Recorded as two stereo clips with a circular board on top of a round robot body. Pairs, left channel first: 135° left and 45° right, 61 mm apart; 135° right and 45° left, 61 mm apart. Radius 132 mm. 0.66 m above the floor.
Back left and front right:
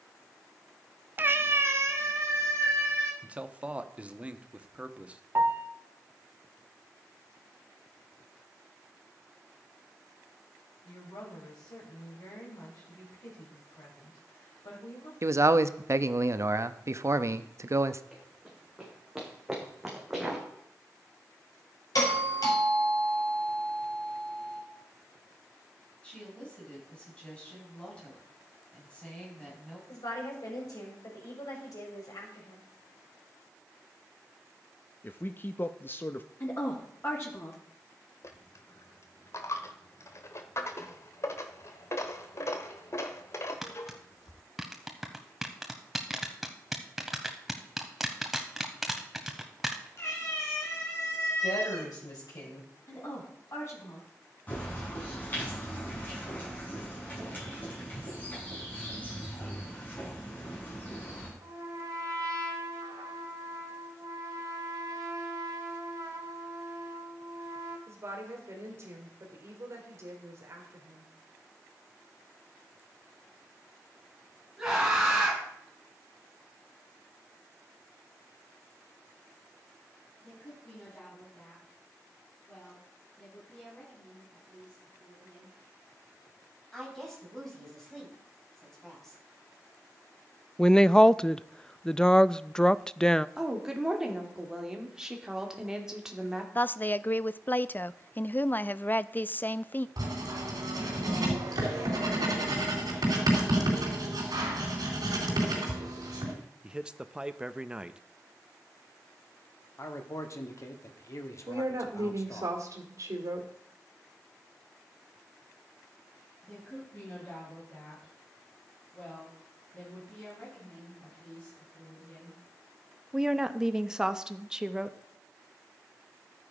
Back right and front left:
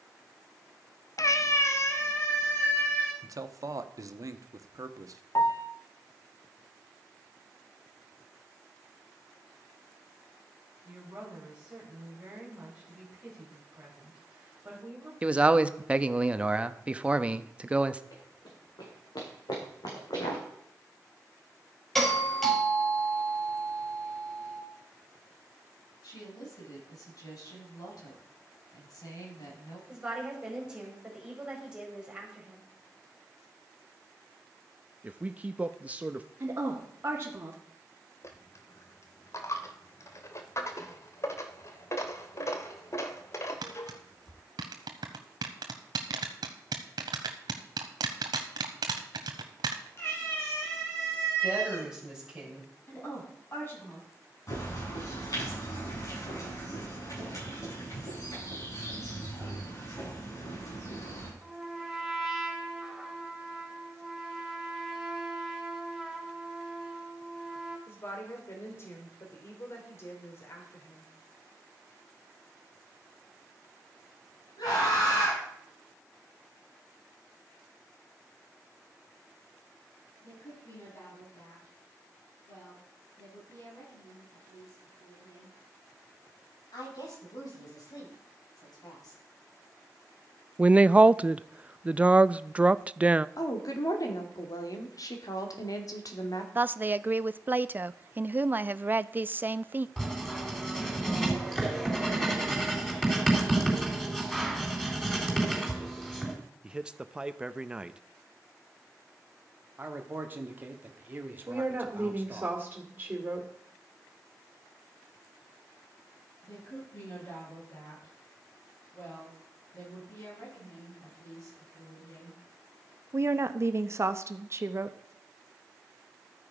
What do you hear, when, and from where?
1.2 s a cat meowing: 105° right, 0.5 m; by 3.1 s 85° right, 3 m
3.2 s a man speaking: 25° left, 1.1 m
5.3 s a piano: 95° right, 0.9 m
10.8 s a woman speaking: 120° left, 3.5 m
15.2 s a man speaking: 20° right, 0.9 m
18.1 s running footsteps: 130° right, 5.5 m
21.9 s a doorbell: 140° left, 5.5 m
26.0 s a woman speaking: 155° right, 5.5 m
29.9 s a woman speaking: 120° left, 4.5 m
35.0 s a man speaking: 100° left, 0.8 m
36.4 s a woman speaking: 95° left, 2 m
38.2 s a dropped coin: straight behind, 0.9 m
43.6 s tapping: 40° left, 0.8 m
50.0 s a cat meowing: 175° left, 4.5 m
51.4 s a woman speaking: 130° left, 4 m
52.9 s a woman speaking: 175° left, 6 m
54.5 s a bird: 165° right, 9.5 m
61.4 s a trumpet: 45° right, 3 m
67.9 s a woman speaking: 85° right, 3 m
74.6 s a scream: 125° right, 7 m
80.2 s a woman speaking: 155° right, 8.5 m
86.7 s a woman speaking: 140° right, 5 m
90.6 s a woman speaking: 75° left, 0.5 m
93.4 s a woman speaking: 125° right, 2 m
96.5 s a woman speaking: 90° left, 0.6 m
100.0 s writing: 50° right, 4 m
106.6 s a man speaking: straight ahead, 0.8 m
109.8 s a man speaking: 105° left, 1.8 m
111.5 s a woman speaking: 25° right, 2 m
116.4 s a woman speaking: 160° right, 7.5 m
123.1 s a woman speaking: 30° left, 1.0 m